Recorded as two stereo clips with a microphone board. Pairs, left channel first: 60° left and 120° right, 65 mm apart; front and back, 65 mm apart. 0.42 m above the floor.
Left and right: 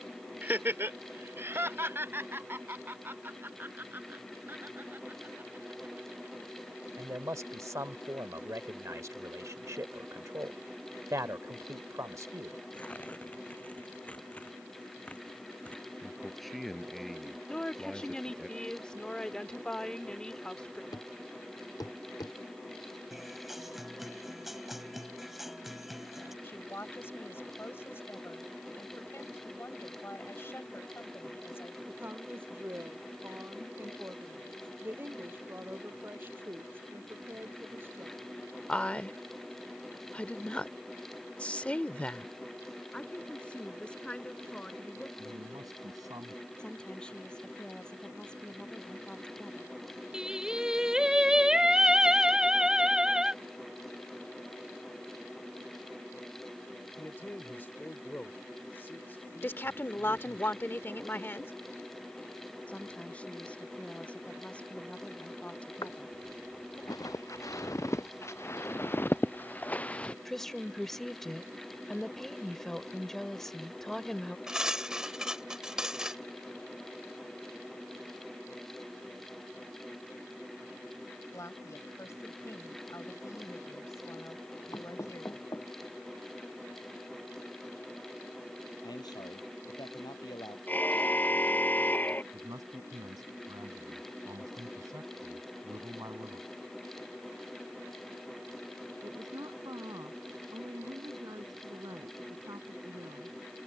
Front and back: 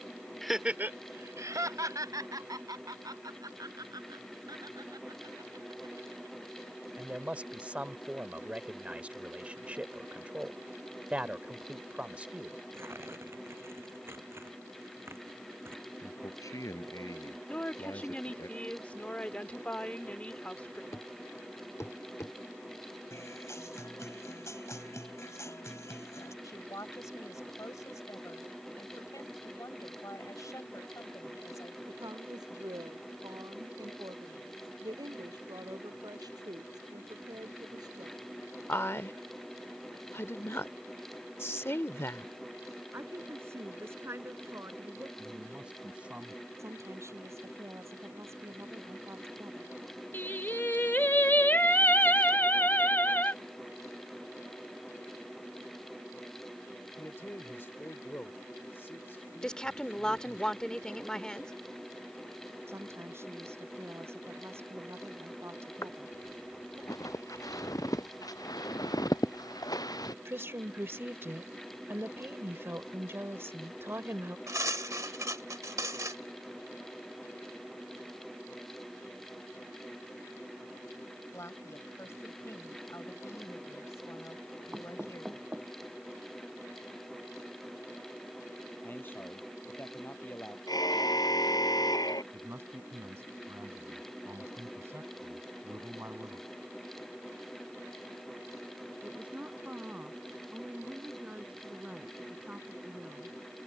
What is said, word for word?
And there must be some form of recognized relationship or control, that or complete promiscuity. Nor catching any thieves, nor identifying any housebreakers. She watches me as close as ever, and pretends to wonder why I shun her company as I do. Congress will, armed and organized. The English brought over fresh troops and prepared for the struggle. I... I did not say that. I can conceive this kind of thought in Victor. There must be some... Sometimes she used to feel as if it must be another life altogether. He attained his full growth. Does Captain Lawton want anything in my hands? Sometimes she used to feel as if it must be another life altogether. Tristram perceived it, and the pain he felt from jealousy taught him how... Blot the accursed thing out of the universe while you are here. I am sorry, but that cannot be allowed. It must be commenced gradually, almost imperceptibly, little by little. It was not far off, only a hundred yards to the right at the top of the hill.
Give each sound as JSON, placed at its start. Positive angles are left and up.
{"t": 0.4, "sound": "laughter", "azimuth_deg": -85}
{"t": 7.0, "sound": "a man speaking", "azimuth_deg": -115}
{"t": 12.7, "sound": "tearing paper", "azimuth_deg": 130}
{"t": 16.0, "sound": "a man speaking", "azimuth_deg": -25}
{"t": 17.5, "sound": "a woman speaking", "azimuth_deg": 10}
{"t": 20.9, "sound": "a thud", "azimuth_deg": 45}
{"t": 23.1, "sound": "a guitar", "azimuth_deg": -30}
{"t": 26.4, "sound": "a woman speaking", "azimuth_deg": 15}
{"t": 31.9, "sound": "a woman speaking", "azimuth_deg": -175}
{"t": 38.7, "sound": "a woman speaking", "azimuth_deg": 0}
{"t": 42.9, "sound": "a woman speaking", "azimuth_deg": 135}
{"t": 45.2, "sound": "a man speaking", "azimuth_deg": -110}
{"t": 46.6, "sound": "a woman speaking", "azimuth_deg": 140}
{"t": 50.1, "sound": "singing", "azimuth_deg": -45}
{"t": 57.0, "sound": "a man speaking", "azimuth_deg": 25}
{"t": 59.4, "sound": "a woman speaking", "azimuth_deg": 70}
{"t": 62.7, "sound": "a woman speaking", "azimuth_deg": 130}
{"t": 65.8, "sound": "footsteps", "azimuth_deg": 40}
{"t": 70.2, "sound": "a woman speaking", "azimuth_deg": 145}
{"t": 74.5, "sound": "cutlery clinking", "azimuth_deg": 160}
{"t": 81.3, "sound": "a woman speaking", "azimuth_deg": 35}
{"t": 84.7, "sound": "knocking", "azimuth_deg": 105}
{"t": 88.8, "sound": "a man speaking", "azimuth_deg": 60}
{"t": 90.7, "sound": "a car horn", "azimuth_deg": 0}
{"t": 92.3, "sound": "a man speaking", "azimuth_deg": -135}
{"t": 99.0, "sound": "a woman speaking", "azimuth_deg": -110}